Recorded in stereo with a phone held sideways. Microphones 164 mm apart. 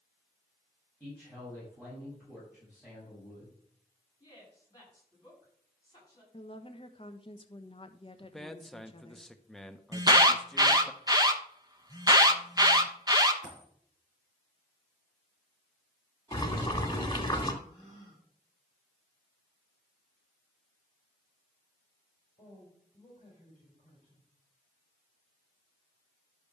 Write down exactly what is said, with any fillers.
Each held a flaming torch of sandalwood. Yes, that's the book. Such a... Her love and her conscience were not yet at bad sign for the sick man. Our mysterious... Oh, look at her, you person.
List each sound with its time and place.
1.0 s a man speaking: 10° left (ahead or behind), 6 m
4.2 s a woman speaking: 25° left (ahead or behind), 8.5 m
6.3 s a woman speaking: 35° left (ahead or behind), 1.1 m
8.2 s a man speaking: 5° left (ahead or behind), 1.0 m
9.9 s an alarm: 25° right (ahead or behind), 1.0 m
13.4 s a dropped coin: centre (ahead or behind), 5.5 m
16.3 s boiling: 30° left (ahead or behind), 2 m
17.6 s a gasp: 30° left (ahead or behind), 6 m
22.4 s a woman speaking: 40° left (ahead or behind), 5 m